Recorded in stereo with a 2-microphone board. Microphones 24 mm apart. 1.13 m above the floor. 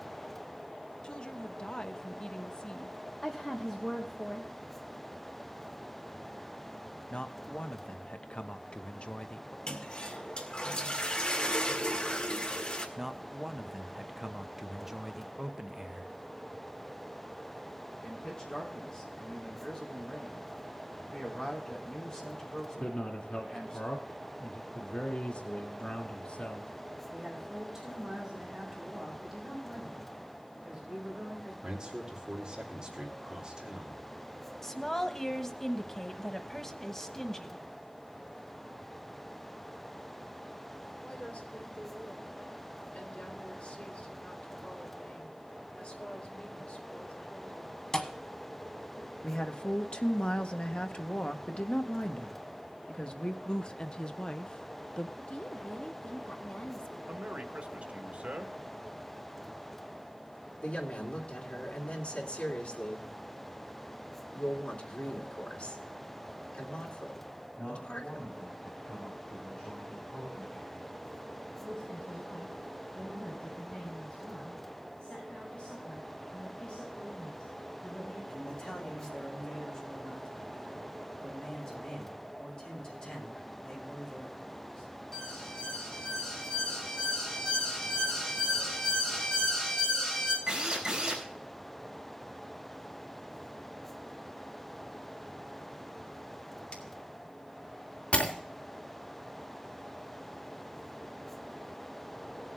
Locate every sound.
1.0 s a woman speaking: 35° left (ahead or behind), 0.8 m
3.2 s a woman speaking: 15° left (ahead or behind), 1.1 m
7.1 s a man speaking: 50° left (ahead or behind), 0.7 m
9.7 s a toilet flushing: 50° left (ahead or behind), 1.7 m
13.0 s a man speaking: 15° right (ahead or behind), 0.6 m
18.0 s a man speaking: 30° left (ahead or behind), 3 m
22.8 s a man speaking: 50° left (ahead or behind), 2.5 m
27.1 s a woman speaking: 20° right (ahead or behind), 5 m
31.6 s a man speaking: 35° right (ahead or behind), 2.5 m
34.6 s a woman speaking: 15° left (ahead or behind), 1.2 m
41.0 s a woman speaking: 75° left (ahead or behind), 3.5 m
47.9 s a thud: 25° left (ahead or behind), 1.2 m
49.2 s a woman speaking: 50° left (ahead or behind), 0.9 m
53.5 s a woman speaking: 40° left (ahead or behind), 0.5 m
55.2 s a woman speaking: 55° left (ahead or behind), 1.4 m
57.1 s a man speaking: 65° right (ahead or behind), 1.2 m
60.6 s a woman speaking: 80° left, 2.5 m
67.6 s a man speaking: 40° left (ahead or behind), 6.5 m
71.6 s a woman speaking: 45° left (ahead or behind), 7 m
78.3 s a man speaking: 40° left (ahead or behind), 6.5 m
85.1 s an alarm: 25° left (ahead or behind), 3 m
90.5 s a drill: 20° right (ahead or behind), 4 m
96.7 s a finger snap: 60° left (ahead or behind), 2.5 m
98.1 s breaking glass: 70° left (ahead or behind), 3 m